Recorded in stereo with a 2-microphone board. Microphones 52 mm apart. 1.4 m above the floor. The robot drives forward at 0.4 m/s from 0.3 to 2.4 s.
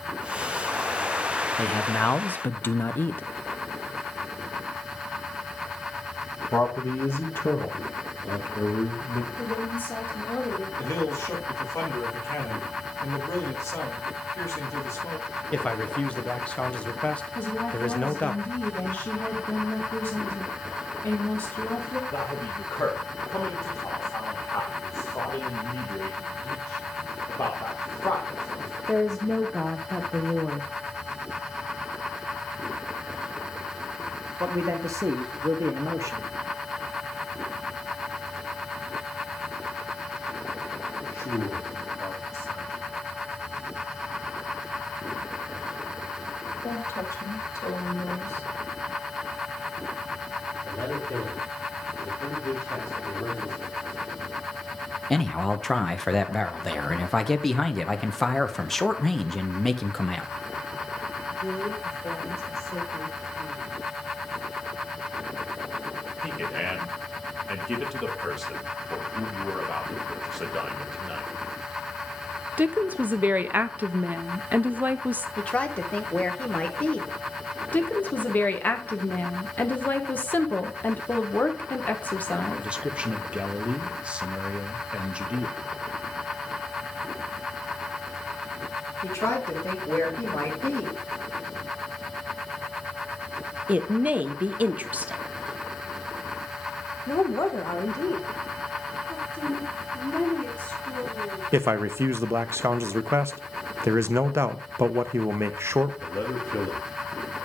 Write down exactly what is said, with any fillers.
They have mouths but do not eat. Property is eternal. Like early the wind south northerly. The hills shook with the thunder of the cannon, and the brilliant sun piercing through the smoke. If I refuse the Black Scoundrel's request, there is no doubt. Indeed, and she had been represented. A most lovely. That will be the Kirk, coming to toss on Captain's folly and inebriated beach. About that fact. There is no God but the Lord. What we then perceive will be an emotion. Don't touch me till I knows. Let it go. Anyhow, I'll try for that barrel there, and if I get behind it, I can fire from short range and make him come out. Take it, Anne, and give it to the person for whom you are about to purchase a diamond tonight. Dickens was a very active man, and his life was... He tried to think where he might be. Dickens was a very active man, and his life was simple and full of work and exercise. A description of Galilee, Samaria, and Judea. He tried to think where he might be. It may be interesting. No more there are indeed. If I refuse the Black Scoundrel's request, there is no doubt but what he will make short. Let her kill him.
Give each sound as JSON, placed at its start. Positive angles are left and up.
{"t": 1.6, "sound": "a man speaking", "side_deg": 25, "distance_m": 0.7}
{"t": 6.5, "sound": "a man speaking", "side_deg": 50, "distance_m": 1.5}
{"t": 9.3, "sound": "a woman speaking", "side_deg": 40, "distance_m": 1.9}
{"t": 10.8, "sound": "a man speaking", "side_deg": 70, "distance_m": 2.5}
{"t": 15.5, "sound": "a man speaking", "side_deg": 25, "distance_m": 0.8}
{"t": 17.4, "sound": "a woman speaking", "side_deg": 55, "distance_m": 3.5}
{"t": 22.1, "sound": "a man speaking", "side_deg": 65, "distance_m": 1.7}
{"t": 28.9, "sound": "a woman speaking", "side_deg": 5, "distance_m": 0.8}
{"t": 34.4, "sound": "a man speaking", "side_deg": -80, "distance_m": 0.7}
{"t": 41.1, "sound": "a man speaking", "side_deg": 70, "distance_m": 3.0}
{"t": 46.6, "sound": "a woman speaking", "side_deg": 85, "distance_m": 4.5}
{"t": 50.6, "sound": "a man speaking", "side_deg": 65, "distance_m": 2.5}
{"t": 55.1, "sound": "a man speaking", "side_deg": 5, "distance_m": 0.8}
{"t": 61.4, "sound": "a woman speaking", "side_deg": 85, "distance_m": 5.5}
{"t": 66.2, "sound": "a man speaking", "side_deg": -10, "distance_m": 1.5}
{"t": 72.6, "sound": "a woman speaking", "side_deg": -35, "distance_m": 0.6}
{"t": 75.4, "sound": "a woman speaking", "side_deg": 25, "distance_m": 1.1}
{"t": 77.7, "sound": "a woman speaking", "side_deg": 35, "distance_m": 1.2}
{"t": 82.6, "sound": "a man speaking", "side_deg": -25, "distance_m": 0.8}
{"t": 89.0, "sound": "a woman speaking", "side_deg": 85, "distance_m": 3.5}
{"t": 93.7, "sound": "a woman speaking", "side_deg": -30, "distance_m": 0.7}
{"t": 97.1, "sound": "a woman speaking", "side_deg": 80, "distance_m": 1.3}
{"t": 99.1, "sound": "a woman speaking", "side_deg": 35, "distance_m": 3.0}
{"t": 101.5, "sound": "a man speaking", "side_deg": -60, "distance_m": 0.6}
{"t": 106.0, "sound": "a man speaking", "side_deg": 60, "distance_m": 1.7}